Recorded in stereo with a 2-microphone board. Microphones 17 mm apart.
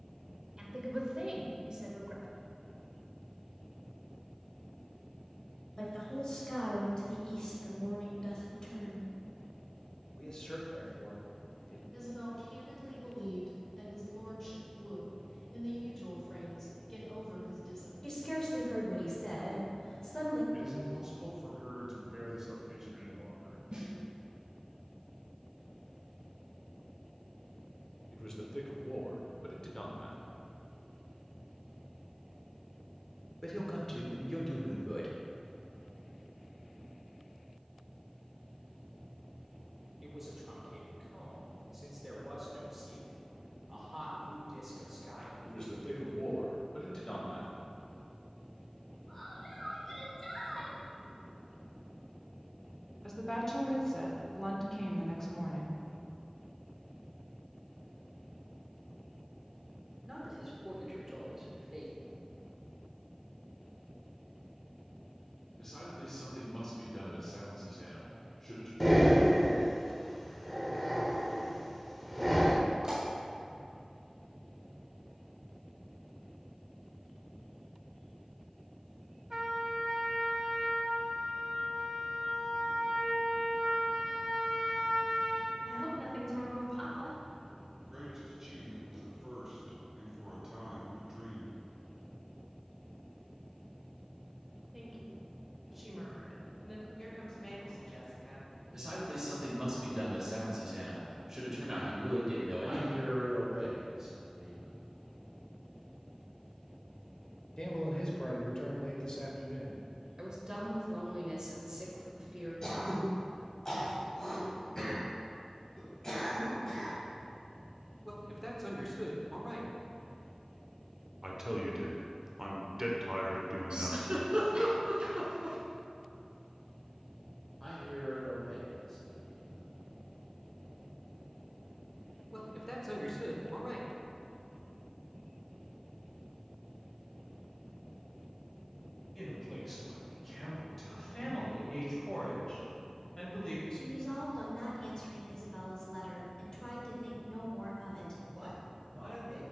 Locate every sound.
0.6 s a woman speaking: 50° right (ahead or behind), 1.1 m
5.8 s a woman speaking: 50° left (ahead or behind), 1.8 m
10.2 s a man speaking: 50° left (ahead or behind), 1.1 m
11.9 s a woman speaking: 15° left (ahead or behind), 1.8 m
18.0 s a woman speaking: 35° left (ahead or behind), 1.5 m
20.5 s a man speaking: 25° right (ahead or behind), 1.4 m
23.7 s a snare drum: 55° right (ahead or behind), 2.0 m
28.1 s a man speaking: 35° left (ahead or behind), 0.9 m
33.4 s a man speaking: 25° left (ahead or behind), 0.8 m
40.0 s a man speaking: 15° right (ahead or behind), 1.4 m
45.4 s a man speaking: 45° left (ahead or behind), 1.9 m
49.1 s a woman speaking: 20° left (ahead or behind), 1.5 m
53.0 s a woman speaking: 20° left (ahead or behind), 0.8 m
60.0 s a man speaking: 20° right (ahead or behind), 1.1 m
65.6 s a man speaking: 20° left (ahead or behind), 1.0 m
68.8 s breathing: 10° left (ahead or behind), 0.7 m
72.8 s a pop: 35° right (ahead or behind), 1.9 m
79.3 s a trumpet: 20° right (ahead or behind), 0.7 m
85.6 s a woman speaking: 5° left (ahead or behind), 1.4 m
87.8 s a man speaking: 25° right (ahead or behind), 1.8 m
94.7 s a woman speaking: 10° right (ahead or behind), 1.2 m
97.0 s a woman speaking: 35° left (ahead or behind), 1.9 m
98.7 s a man speaking: 20° right (ahead or behind), 1.6 m
102.7 s a man speaking: 30° right (ahead or behind), 1.2 m
107.6 s a man speaking: 50° left (ahead or behind), 1.1 m
110.2 s a woman speaking: 40° right (ahead or behind), 1.4 m
112.6 s throat clearing: 30° left (ahead or behind), 1.8 m
118.0 s a man speaking: 5° left (ahead or behind), 0.8 m
121.2 s a man speaking: 20° right (ahead or behind), 0.9 m
123.7 s a giggle: 70° right (ahead or behind), 1.2 m
127.6 s a man speaking: 15° left (ahead or behind), 1.2 m
132.3 s a man speaking: 15° left (ahead or behind), 1.0 m
139.2 s a man speaking: 10° left (ahead or behind), 2.0 m
140.9 s a man speaking: 35° left (ahead or behind), 1.8 m
143.7 s a woman speaking: 40° left (ahead or behind), 1.6 m
148.3 s a man speaking: 15° left (ahead or behind), 1.8 m